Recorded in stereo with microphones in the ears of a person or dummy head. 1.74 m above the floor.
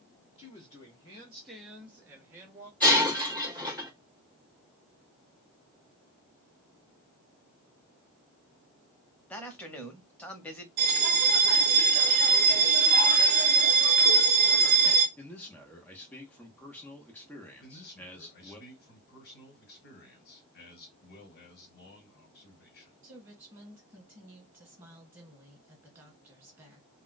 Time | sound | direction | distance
0.4 | a woman speaking | 30° left (ahead or behind) | 0.8 m
2.8 | breaking glass | 10° left (ahead or behind) | 1.2 m
9.3 | a man speaking | 10° left (ahead or behind) | 0.7 m
10.8 | a bell | 40° right (ahead or behind) | 0.9 m
15.2 | a man speaking | 10° left (ahead or behind) | 0.8 m
17.6 | a man speaking | 60° left (ahead or behind) | 1.4 m
23.0 | a woman speaking | 15° right (ahead or behind) | 1.4 m